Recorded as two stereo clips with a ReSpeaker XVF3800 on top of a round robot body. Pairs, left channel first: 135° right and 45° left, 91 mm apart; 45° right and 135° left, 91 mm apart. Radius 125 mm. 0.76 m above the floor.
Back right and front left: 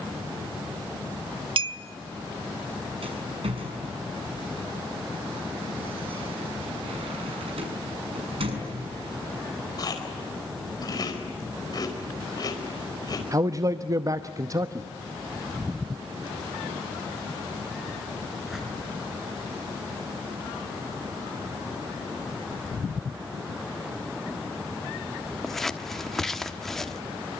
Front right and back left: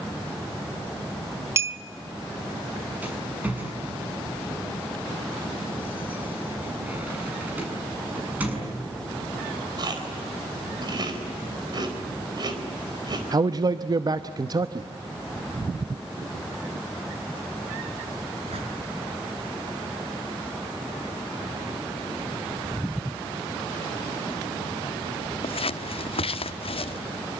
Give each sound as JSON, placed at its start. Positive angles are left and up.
{"t": 1.6, "sound": "a clink", "azimuth_deg": 75, "distance_m": 0.7}
{"t": 3.0, "sound": "a rattle", "azimuth_deg": 60, "distance_m": 6.5}
{"t": 9.8, "sound": "chewing", "azimuth_deg": 180, "distance_m": 4.5}
{"t": 13.3, "sound": "a man speaking", "azimuth_deg": 95, "distance_m": 0.9}
{"t": 18.5, "sound": "a whoosh", "azimuth_deg": 130, "distance_m": 5.5}
{"t": 25.4, "sound": "scissors", "azimuth_deg": -50, "distance_m": 1.4}